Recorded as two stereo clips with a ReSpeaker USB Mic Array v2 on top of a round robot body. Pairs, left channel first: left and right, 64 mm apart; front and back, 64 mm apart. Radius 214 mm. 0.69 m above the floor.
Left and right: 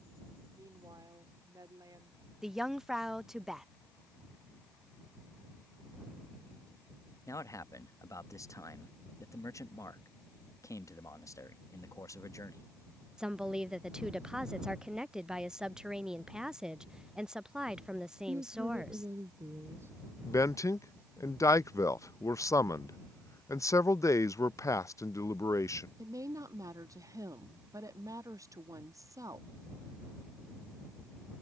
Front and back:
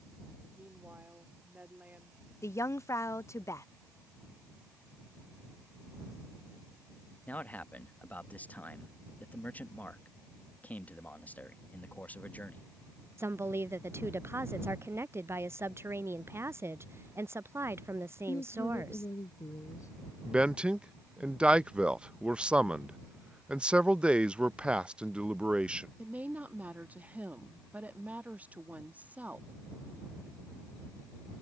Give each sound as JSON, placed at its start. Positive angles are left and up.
{"t": 0.6, "sound": "a woman speaking", "azimuth_deg": -115}
{"t": 2.4, "sound": "a woman speaking", "azimuth_deg": -5}
{"t": 7.3, "sound": "a man speaking", "azimuth_deg": 65}
{"t": 13.2, "sound": "a woman speaking", "azimuth_deg": -165}
{"t": 18.3, "sound": "a woman speaking", "azimuth_deg": -40}
{"t": 20.2, "sound": "a man speaking", "azimuth_deg": 110}
{"t": 26.0, "sound": "a woman speaking", "azimuth_deg": -115}